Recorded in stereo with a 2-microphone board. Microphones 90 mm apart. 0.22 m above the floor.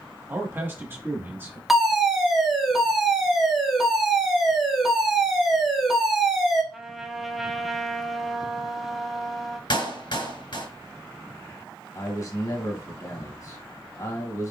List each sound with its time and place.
0.3 s a man speaking: 25° right (ahead or behind), 1.1 m
1.7 s a fire alarm: centre (ahead or behind), 2 m
6.7 s a trumpet: centre (ahead or behind), 0.8 m
9.7 s a clap: 60° left (ahead or behind), 2.5 m
11.9 s a man speaking: 40° left (ahead or behind), 1.8 m